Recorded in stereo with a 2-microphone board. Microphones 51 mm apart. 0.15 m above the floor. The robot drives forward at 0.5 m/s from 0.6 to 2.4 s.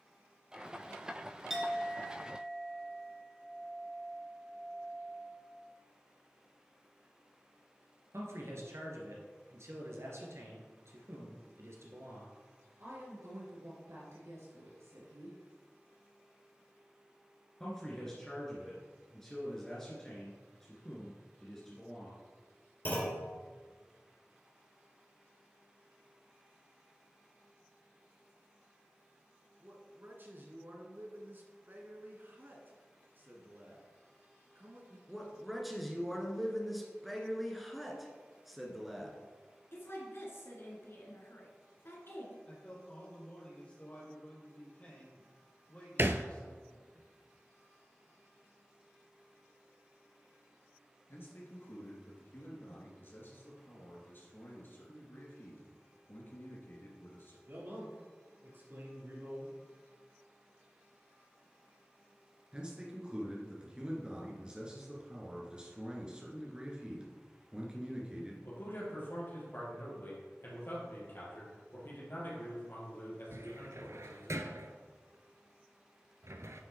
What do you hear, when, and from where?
1.5 s a clink: 10° right (ahead or behind), 1.5 m; by 5.4 s 5° right (ahead or behind), 1.9 m
8.1 s a man speaking: 60° right (ahead or behind), 2 m
12.8 s a woman speaking: 60° right (ahead or behind), 2.5 m
17.6 s a man speaking: 10° left (ahead or behind), 1.9 m
22.9 s a clunk: 35° left (ahead or behind), 2.5 m
29.6 s a man speaking: 40° right (ahead or behind), 1.5 m
35.1 s a man speaking: centre (ahead or behind), 1.6 m
39.7 s a woman speaking: 50° left (ahead or behind), 2 m
42.5 s a man speaking: 25° left (ahead or behind), 3.5 m
46.0 s a thud: 45° right (ahead or behind), 0.6 m
51.1 s a man speaking: 45° left (ahead or behind), 2.5 m
57.5 s a man speaking: 50° right (ahead or behind), 4 m
62.5 s a man speaking: 15° right (ahead or behind), 2 m
68.4 s a man speaking: 45° left (ahead or behind), 4 m
73.3 s a cupboard door: 65° right (ahead or behind), 0.7 m